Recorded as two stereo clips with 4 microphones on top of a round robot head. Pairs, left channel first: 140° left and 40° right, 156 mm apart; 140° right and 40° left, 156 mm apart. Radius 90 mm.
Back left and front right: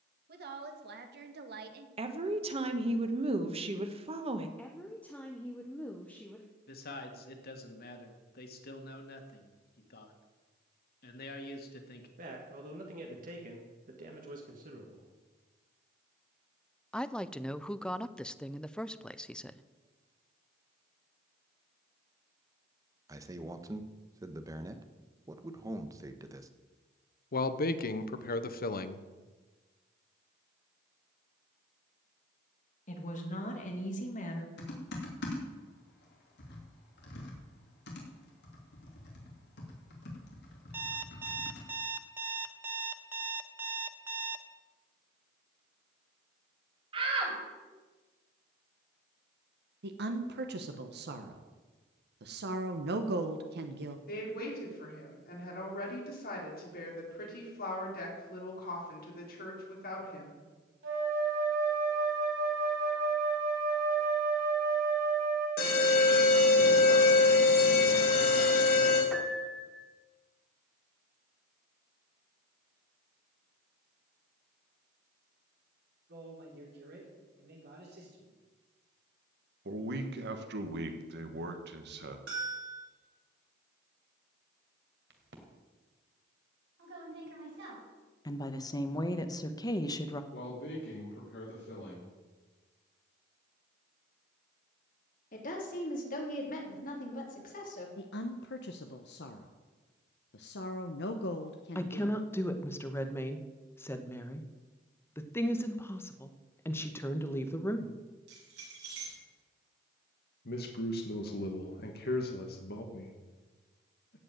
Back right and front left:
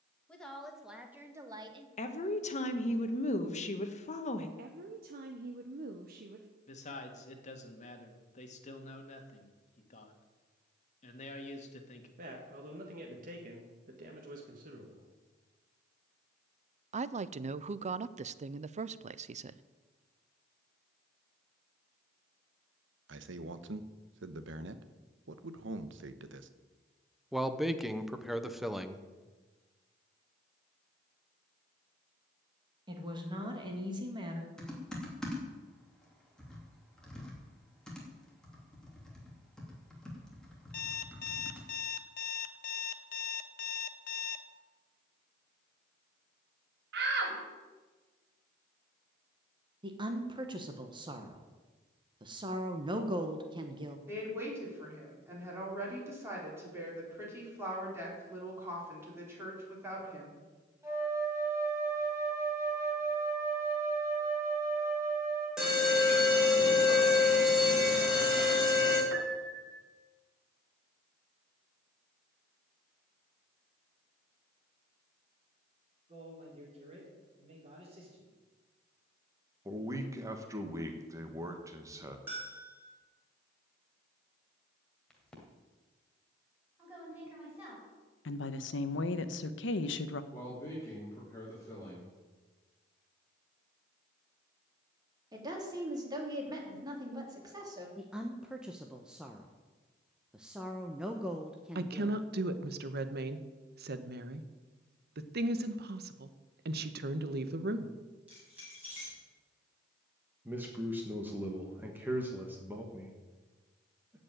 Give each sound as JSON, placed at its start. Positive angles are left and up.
{"t": 0.3, "sound": "a woman speaking", "azimuth_deg": -60, "distance_m": 2.0}
{"t": 2.0, "sound": "a woman speaking", "azimuth_deg": -95, "distance_m": 1.3}
{"t": 4.6, "sound": "a woman speaking", "azimuth_deg": 60, "distance_m": 1.0}
{"t": 6.7, "sound": "a man speaking", "azimuth_deg": 170, "distance_m": 1.8}
{"t": 12.2, "sound": "a man speaking", "azimuth_deg": 0, "distance_m": 1.6}
{"t": 16.9, "sound": "a woman speaking", "azimuth_deg": 60, "distance_m": 0.5}
{"t": 23.1, "sound": "a man speaking", "azimuth_deg": 35, "distance_m": 0.9}
{"t": 27.3, "sound": "a man speaking", "azimuth_deg": 125, "distance_m": 0.9}
{"t": 32.9, "sound": "a woman speaking", "azimuth_deg": 100, "distance_m": 2.5}
{"t": 34.6, "sound": "typing on a keyboard", "azimuth_deg": 130, "distance_m": 3.0}
{"t": 40.7, "sound": "an alarm clock", "azimuth_deg": -115, "distance_m": 0.7}
{"t": 46.9, "sound": "a shout", "azimuth_deg": 20, "distance_m": 3.0}
{"t": 49.8, "sound": "a woman speaking", "azimuth_deg": -25, "distance_m": 1.1}
{"t": 54.1, "sound": "a woman speaking", "azimuth_deg": 115, "distance_m": 4.5}
{"t": 60.8, "sound": "a flute", "azimuth_deg": -35, "distance_m": 4.0}
{"t": 65.6, "sound": "an alarm", "azimuth_deg": 125, "distance_m": 3.5}
{"t": 69.1, "sound": "a piano", "azimuth_deg": 50, "distance_m": 1.9}
{"t": 76.1, "sound": "a man speaking", "azimuth_deg": -15, "distance_m": 3.5}
{"t": 79.7, "sound": "a man speaking", "azimuth_deg": -35, "distance_m": 1.6}
{"t": 82.3, "sound": "a bell", "azimuth_deg": -40, "distance_m": 6.0}
{"t": 85.1, "sound": "a crack", "azimuth_deg": -55, "distance_m": 2.0}
{"t": 86.8, "sound": "a woman speaking", "azimuth_deg": -40, "distance_m": 7.5}
{"t": 88.2, "sound": "a woman speaking", "azimuth_deg": -150, "distance_m": 0.9}
{"t": 90.3, "sound": "a man speaking", "azimuth_deg": 145, "distance_m": 3.0}
{"t": 95.3, "sound": "a woman speaking", "azimuth_deg": 105, "distance_m": 3.5}
{"t": 98.0, "sound": "a woman speaking", "azimuth_deg": 125, "distance_m": 0.9}
{"t": 101.8, "sound": "a woman speaking", "azimuth_deg": 65, "distance_m": 0.9}
{"t": 108.3, "sound": "keys jangling", "azimuth_deg": -45, "distance_m": 7.0}
{"t": 110.5, "sound": "a man speaking", "azimuth_deg": 115, "distance_m": 1.5}